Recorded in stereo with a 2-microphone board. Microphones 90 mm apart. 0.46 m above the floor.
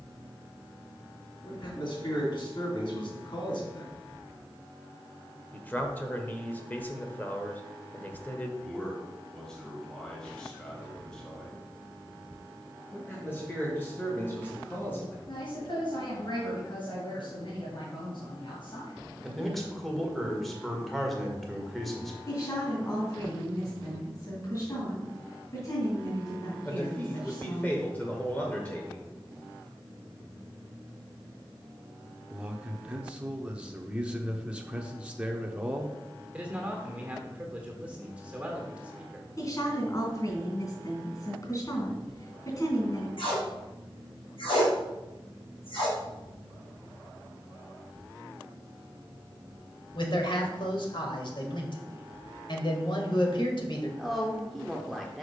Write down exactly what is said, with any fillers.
What atmospheric disturbance was the cause of that? She dropped to her knees, facing the flowers, and extended. Word. Was there a rise or spatter inside? What atmospheric disturbance was the cause of that? I suppose I am braver because I wear so many of my bones on the outside. Inexplicable urge spurred Tarzan to increasing speed. He shot at all three in this minute, so pushed on, pretending that he did not A care defeat would be fatal to the whole undertaking. Block and pencil as the reason of his presence there at all? It is not often we have the privilege of listening to so eloquent a speaker. He shot at all three in this minute, so pushed on, pretending that... With their half-closed eyes, they blinked at me, and then one who appeared to be the... Oh, he won't like that.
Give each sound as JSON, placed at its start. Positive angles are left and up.
{"t": 1.4, "sound": "a man speaking", "side_deg": 55, "distance_m": 3.5}
{"t": 5.5, "sound": "a man speaking", "side_deg": 20, "distance_m": 1.3}
{"t": 8.6, "sound": "a man speaking", "side_deg": 5, "distance_m": 3.0}
{"t": 12.9, "sound": "a man speaking", "side_deg": 20, "distance_m": 2.5}
{"t": 15.3, "sound": "a woman speaking", "side_deg": 60, "distance_m": 3.0}
{"t": 19.2, "sound": "a man speaking", "side_deg": 5, "distance_m": 1.8}
{"t": 22.3, "sound": "a woman speaking", "side_deg": 40, "distance_m": 3.5}
{"t": 26.6, "sound": "a man speaking", "side_deg": 20, "distance_m": 1.2}
{"t": 32.3, "sound": "a man speaking", "side_deg": -10, "distance_m": 0.7}
{"t": 36.3, "sound": "a man speaking", "side_deg": -15, "distance_m": 1.6}
{"t": 39.4, "sound": "a woman speaking", "side_deg": 40, "distance_m": 3.5}
{"t": 43.2, "sound": "tape being pulled", "side_deg": 70, "distance_m": 3.5}
{"t": 50.0, "sound": "a man speaking", "side_deg": 60, "distance_m": 1.7}
{"t": 54.0, "sound": "a woman speaking", "side_deg": 0, "distance_m": 0.8}